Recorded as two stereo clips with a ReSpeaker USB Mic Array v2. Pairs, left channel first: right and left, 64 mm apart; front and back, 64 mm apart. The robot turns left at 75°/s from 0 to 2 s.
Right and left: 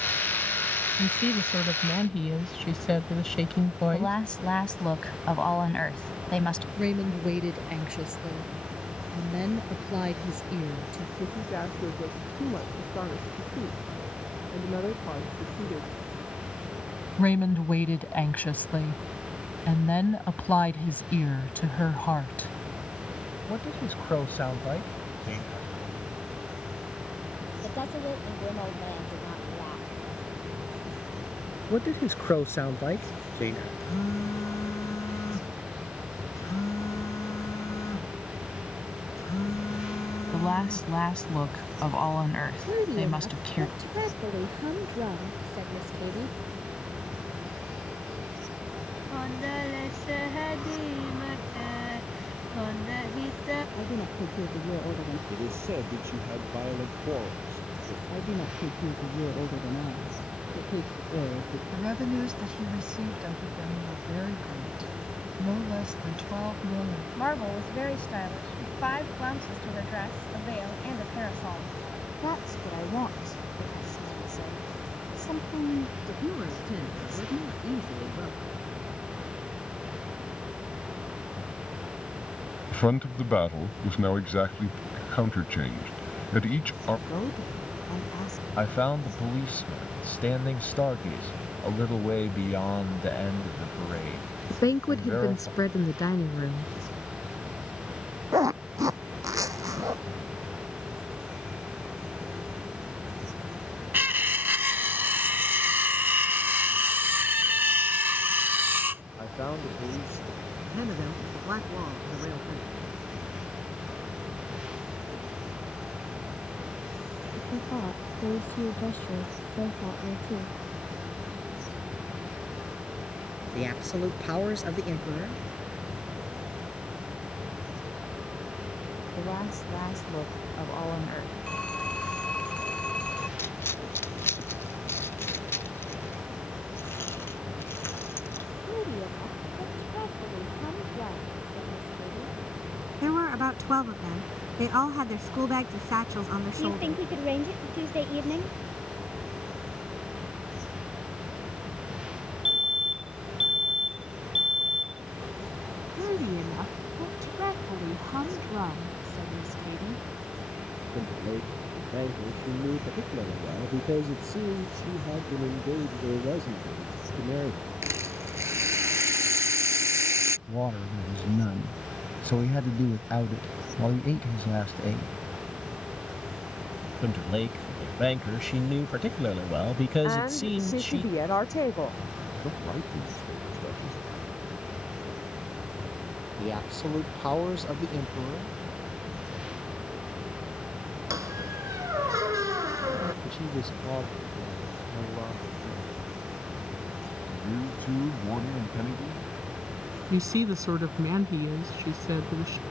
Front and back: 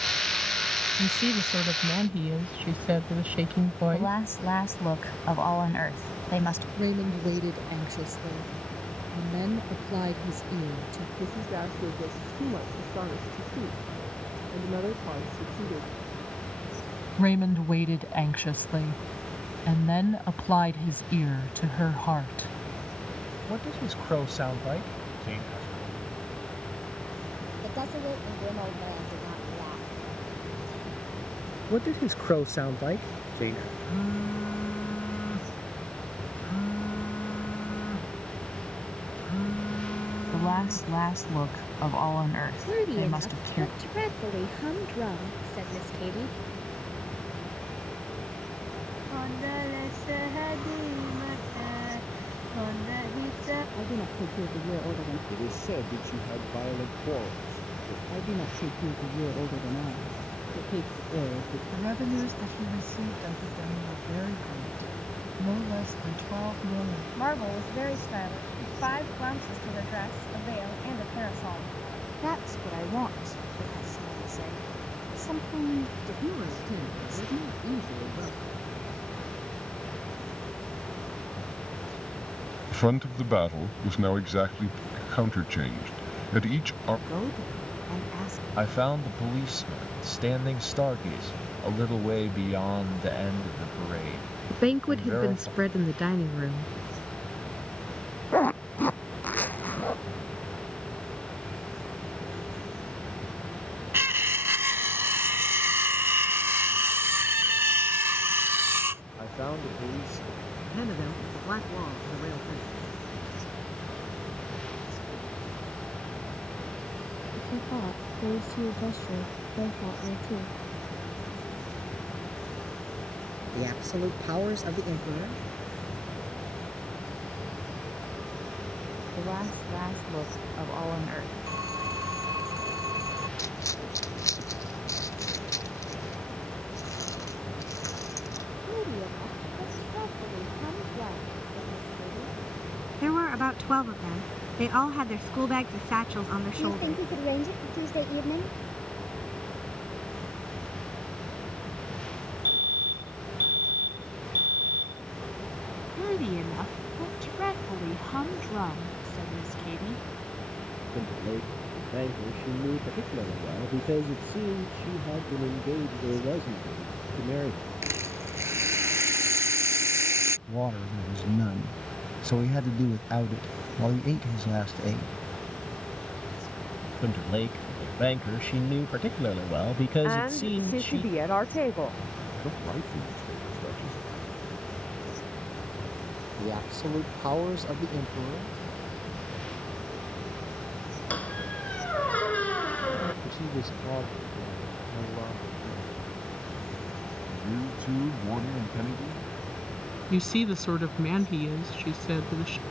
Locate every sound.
1.0 s a woman speaking: 85° right; by 4.2 s 160° right
3.9 s a woman speaking: 25° right
6.8 s a woman speaking: 165° left
11.2 s a woman speaking: 150° right
17.2 s a woman speaking: 45° right
23.5 s a man speaking: 100° right
27.6 s a woman speaking: 145° right
31.7 s a man speaking: 40° right
33.8 s a phone buzzing: 60° right
40.3 s a woman speaking: 20° right
42.7 s a woman speaking: 90° left
49.1 s singing: straight behind
53.8 s a woman speaking: 85° right
55.3 s a man speaking: 40° left
58.1 s a woman speaking: 70° right
61.7 s a woman speaking: 160° left
67.2 s a woman speaking: 30° right
72.2 s a woman speaking: 90° right
76.2 s a woman speaking: 165° left
82.7 s a man speaking: 90° right
87.1 s a woman speaking: 100° right
88.6 s a man speaking: 105° right
94.5 s a woman speaking: 105° right
98.3 s a zipper: 60° left
103.9 s cutlery clinking: 140° left
109.2 s a man speaking: 40° right
110.7 s a man speaking: 50° left
117.4 s a woman speaking: 25° right
123.5 s a man speaking: straight behind
129.2 s a woman speaking: 120° right
131.4 s a phone ringing: 165° right
133.4 s a dropped coin: 35° right
138.7 s a woman speaking: 140° right
143.0 s a woman speaking: 110° left
146.6 s a woman speaking: 30° left
152.4 s a fire alarm: 10° left
156.0 s a woman speaking: 80° left
160.9 s a man speaking: 115° left
167.8 s a rattle: 135° left
170.5 s a man speaking: 60° right
177.0 s a man speaking: 10° left
180.0 s a woman speaking: 65° right
182.4 s a man speaking: 50° right
186.4 s a man speaking: 175° right
191.1 s a squeak: 65° left
193.2 s a man speaking: 10° right
197.3 s a man speaking: 130° right
200.1 s a woman speaking: 85° left